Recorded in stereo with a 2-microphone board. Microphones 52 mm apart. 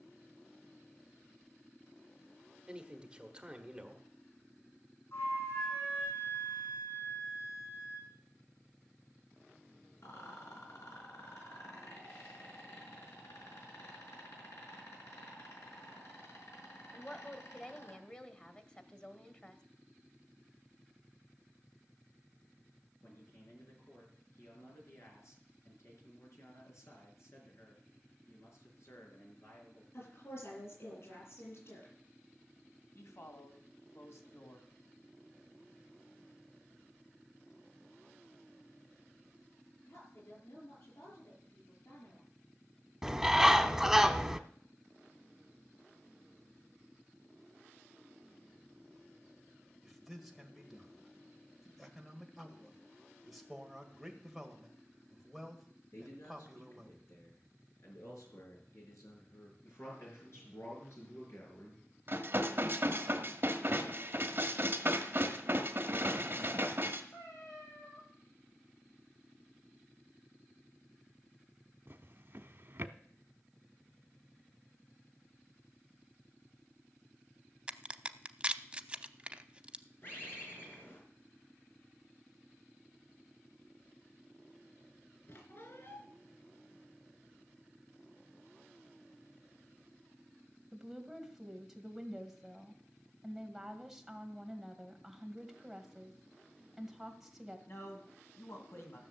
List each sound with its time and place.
2.7 s a man speaking: 20° right (ahead or behind), 1.3 m
5.1 s a flute: 60° left (ahead or behind), 6.5 m
10.0 s a rattle: 70° left (ahead or behind), 5.5 m
16.9 s a woman speaking: 25° left (ahead or behind), 1.5 m
23.0 s a man speaking: 65° left (ahead or behind), 4.5 m
29.9 s a woman speaking: 60° left (ahead or behind), 9 m
33.0 s a woman speaking: 65° left (ahead or behind), 2 m
39.9 s a woman speaking: 80° left, 8.5 m
43.0 s a bird: 10° right (ahead or behind), 0.6 m
49.8 s a man speaking: centre (ahead or behind), 1.8 m
55.9 s a man speaking: 75° left (ahead or behind), 6 m
59.6 s a man speaking: 55° left (ahead or behind), 5.5 m
62.1 s dishes clattering: 50° right (ahead or behind), 1.4 m
67.1 s a cat meowing: 75° left (ahead or behind), 4 m
71.9 s a drawer: 55° right (ahead or behind), 0.6 m
77.7 s a crack: 25° right (ahead or behind), 0.5 m
80.0 s a bird: 45° left (ahead or behind), 4 m
85.3 s a squeak: 50° left (ahead or behind), 4 m
90.7 s a woman speaking: 5° right (ahead or behind), 1.8 m
97.7 s a man speaking: 65° left (ahead or behind), 3 m